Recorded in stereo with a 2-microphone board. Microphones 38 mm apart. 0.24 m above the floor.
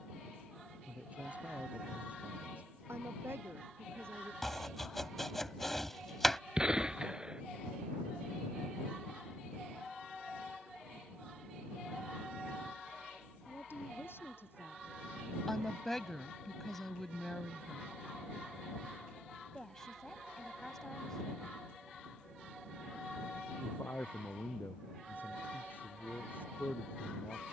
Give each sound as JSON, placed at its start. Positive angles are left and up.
{"t": 0.9, "sound": "a man speaking", "side_deg": -35}
{"t": 2.9, "sound": "a woman speaking", "side_deg": -80}
{"t": 4.4, "sound": "chopping", "side_deg": 5}
{"t": 6.6, "sound": "a gunshot", "side_deg": -20}
{"t": 13.5, "sound": "a woman speaking", "side_deg": 70}
{"t": 15.5, "sound": "a woman speaking", "side_deg": 10}
{"t": 19.5, "sound": "a woman speaking", "side_deg": 15}
{"t": 23.6, "sound": "a man speaking", "side_deg": 55}